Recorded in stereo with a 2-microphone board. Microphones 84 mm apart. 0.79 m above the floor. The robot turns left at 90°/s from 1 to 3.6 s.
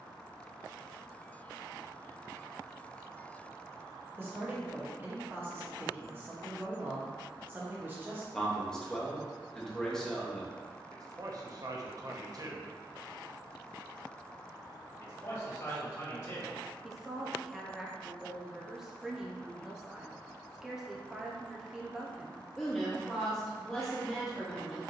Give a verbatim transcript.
The starting point of any process of thinking is something going wrong, something was just Papa was twelve and Teresa eleven. It's twice the size of twenty-two. It's twice the size of twenty-two. He saw the cataract of the Golden River springing from the hillside, scarcely five hundred feet above him. Una crossed Blessed Man's River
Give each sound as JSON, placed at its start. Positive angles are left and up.
{"t": 4.2, "sound": "a man speaking", "side_deg": -25, "distance_m": 0.9}
{"t": 8.3, "sound": "a man speaking", "side_deg": 5, "distance_m": 0.8}
{"t": 10.9, "sound": "a man speaking", "side_deg": -45, "distance_m": 0.7}
{"t": 15.0, "sound": "a man speaking", "side_deg": 40, "distance_m": 1.7}
{"t": 16.8, "sound": "a woman speaking", "side_deg": -5, "distance_m": 0.7}
{"t": 22.6, "sound": "a woman speaking", "side_deg": 10, "distance_m": 0.8}